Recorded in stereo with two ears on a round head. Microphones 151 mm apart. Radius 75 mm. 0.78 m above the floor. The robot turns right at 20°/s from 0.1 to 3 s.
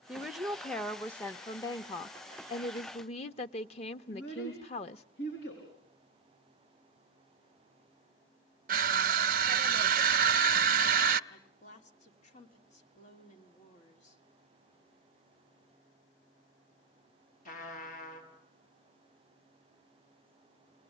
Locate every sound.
0.1 s a woman speaking: 10° right, 0.8 m; by 5.0 s 50° left, 0.8 m
4.1 s a child speaking: 70° left (ahead or behind), 6 m
8.7 s crushing: 55° right (ahead or behind), 0.8 m
11.3 s a woman speaking: 45° left (ahead or behind), 2 m
17.4 s a trumpet: 50° left (ahead or behind), 5 m